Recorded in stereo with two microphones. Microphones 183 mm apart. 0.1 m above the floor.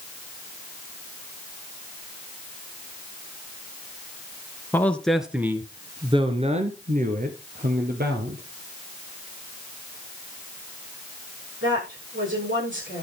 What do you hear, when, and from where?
4.7 s a man speaking: 10° left (ahead or behind), 1.3 m; by 8.4 s 60° right (ahead or behind), 2 m
11.6 s a woman speaking: 80° right, 9.5 m